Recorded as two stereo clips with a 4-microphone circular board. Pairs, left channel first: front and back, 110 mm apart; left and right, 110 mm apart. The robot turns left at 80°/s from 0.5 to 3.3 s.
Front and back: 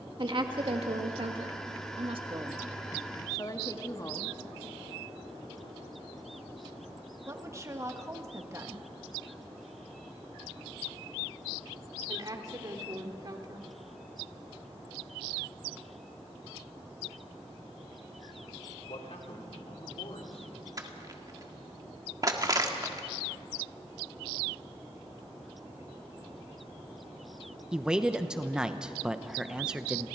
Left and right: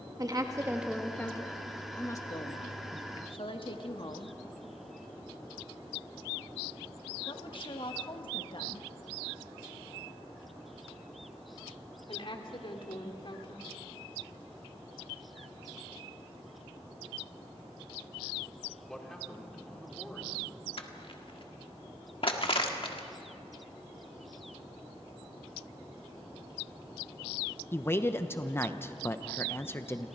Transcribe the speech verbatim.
An accidental encounter. You must go. Shall I take you home? What would Sherlock Holmes have done? An accidental encounter. What happened on board? He waited until night, but her answer didn't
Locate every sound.
0.2 s a woman speaking: 140° right, 1.7 m; by 1.6 s 130° left, 1.7 m
2.0 s a woman speaking: 165° left, 1.6 m; by 4.4 s 55° left, 1.6 m
7.3 s a woman speaking: 120° left, 1.5 m
12.1 s a woman speaking: 130° left, 2 m
18.9 s a man speaking: 5° left, 3.5 m
20.8 s crushing: 125° left, 1.6 m
27.7 s a man speaking: 110° left, 0.8 m